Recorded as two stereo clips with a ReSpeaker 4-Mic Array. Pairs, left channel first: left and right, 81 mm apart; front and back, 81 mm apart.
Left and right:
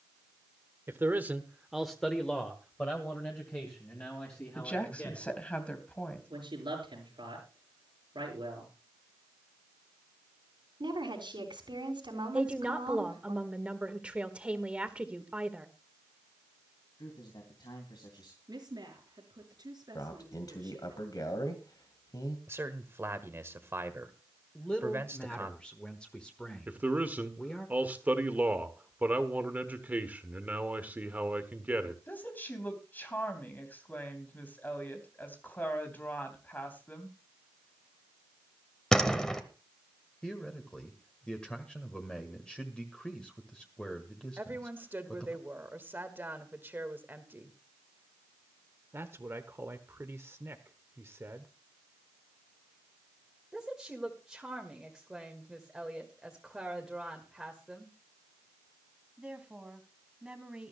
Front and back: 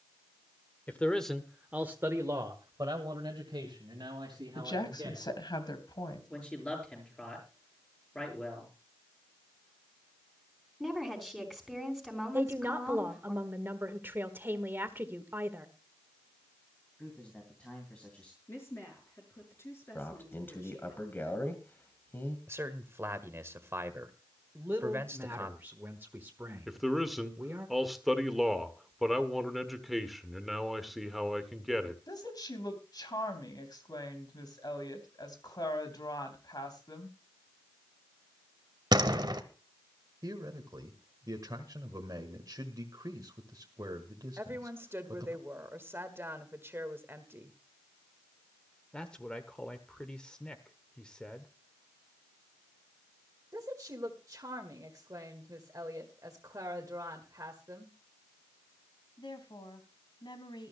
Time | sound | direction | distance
0.9 | a man speaking | 55° right | 1.3 m
4.5 | a woman speaking | 20° left | 2.5 m
6.3 | a man speaking | 75° right | 6.5 m
10.8 | a woman speaking | 90° right | 4.5 m
12.3 | a woman speaking | 150° right | 1.5 m
17.0 | a man speaking | 75° left | 3 m
18.5 | a woman speaking | 55° right | 5 m
19.9 | a man speaking | 60° left | 2 m
22.5 | a man speaking | 135° right | 1.5 m
24.6 | a man speaking | 155° left | 1.4 m
26.7 | a man speaking | 95° right | 1.4 m
32.1 | a woman speaking | 25° left | 3 m
38.9 | a door slam | 170° left | 1.3 m
40.2 | a man speaking | 165° left | 1.6 m
44.4 | a woman speaking | 140° right | 1.6 m
48.9 | a man speaking | 70° right | 1.0 m
53.5 | a woman speaking | 170° right | 1.7 m
59.2 | a woman speaking | 10° right | 2.5 m